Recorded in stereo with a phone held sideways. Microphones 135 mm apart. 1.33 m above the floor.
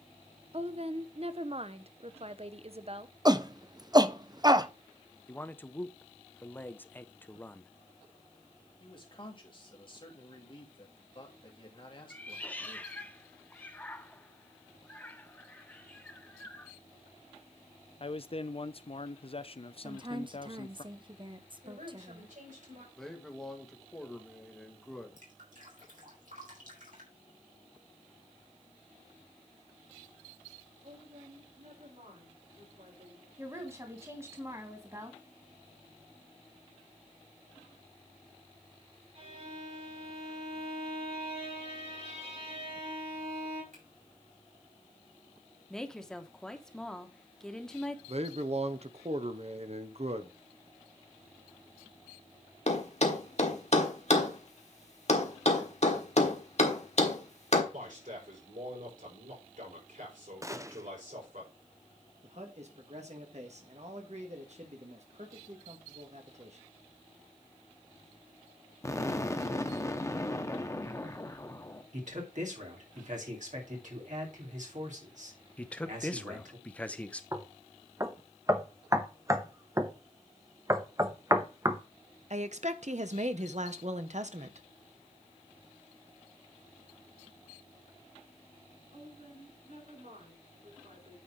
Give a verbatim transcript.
Oh, then, never mind, replied Lady Isabel. Oh, oh, ah! He wanted to whoop. Her legs ached to run. He was conscious of a certain relief at the thought that he had not asked for him to leave. I was then once more in possession of some ten thousand francs. Saint Hubert spoke to him. They belong to Quartermain and Good. Oh, then, never mind, replied Lady. Your room shall be changed tomorrow, Isabel. Make yourself quite small. Get into my... They belong to Quartermain and Good. My staff is long enough to knock down a calf, so picture thyself a... The hut is progressing apace, and all agree that it should be the most perfectly comfortable habitation. He took this route because he expected to add to his forces. He took As this he route went. because he expected... I expect he has made his last will and testament. Oh, then, never mind, replied Lady.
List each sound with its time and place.
0.5 s a woman speaking: 50° right (ahead or behind), 0.6 m
3.2 s a shout: 30° right (ahead or behind), 0.6 m
5.3 s a man speaking: 15° left (ahead or behind), 0.6 m
8.8 s a man speaking: 40° left (ahead or behind), 2.5 m
12.1 s a cat meowing: 15° left (ahead or behind), 0.9 m
18.0 s a man speaking: 45° left (ahead or behind), 0.6 m
19.8 s a woman speaking: 40° right (ahead or behind), 0.9 m
21.6 s a woman speaking: 75° right (ahead or behind), 5 m
22.9 s a man speaking: centre (ahead or behind), 1.9 m
25.2 s dripping: 75° right (ahead or behind), 3 m
30.8 s a woman speaking: 70° right (ahead or behind), 4 m
33.4 s a woman speaking: 25° right (ahead or behind), 1.5 m
39.1 s a violin: 45° right (ahead or behind), 2.5 m
43.7 s a finger snap: 75° right (ahead or behind), 5 m
45.7 s a woman speaking: 5° left (ahead or behind), 1.0 m
48.1 s a man speaking: 55° right (ahead or behind), 0.7 m
52.7 s a thud: 55° left (ahead or behind), 1.5 m
57.7 s a man speaking: 80° right, 5 m
60.4 s a gunshot: 25° right (ahead or behind), 0.6 m
62.2 s a man speaking: 55° right (ahead or behind), 1.3 m
68.8 s an explosion: 25° left (ahead or behind), 0.8 m
71.9 s a man speaking: 70° right (ahead or behind), 2.5 m
75.6 s a man speaking: 10° left (ahead or behind), 0.9 m
77.3 s knocking: 25° right (ahead or behind), 0.8 m
82.3 s a woman speaking: 60° right (ahead or behind), 0.9 m
88.9 s a woman speaking: 70° right (ahead or behind), 5.5 m